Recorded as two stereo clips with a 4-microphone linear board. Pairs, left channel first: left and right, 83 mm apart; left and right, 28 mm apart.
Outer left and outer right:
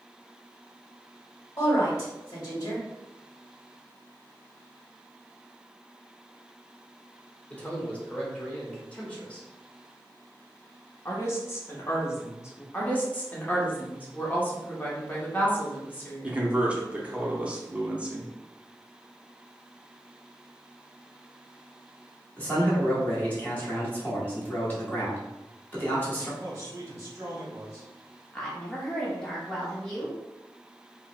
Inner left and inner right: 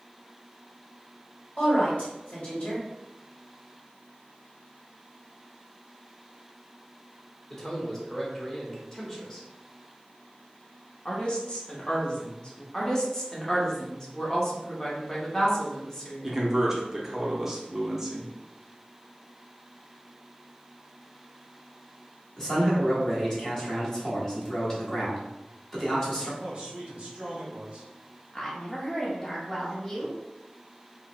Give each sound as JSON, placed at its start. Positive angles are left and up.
{"t": 1.6, "sound": "a woman speaking", "side_deg": 45, "distance_m": 1.8}
{"t": 7.5, "sound": "a man speaking", "side_deg": 15, "distance_m": 1.2}
{"t": 11.1, "sound": "a woman speaking", "side_deg": 30, "distance_m": 0.8}
{"t": 12.7, "sound": "a woman speaking", "side_deg": 20, "distance_m": 0.9}
{"t": 16.2, "sound": "a man speaking", "side_deg": -15, "distance_m": 0.7}
{"t": 22.4, "sound": "a man speaking", "side_deg": 20, "distance_m": 1.2}
{"t": 26.4, "sound": "a man speaking", "side_deg": -40, "distance_m": 1.3}
{"t": 28.3, "sound": "a woman speaking", "side_deg": 10, "distance_m": 0.7}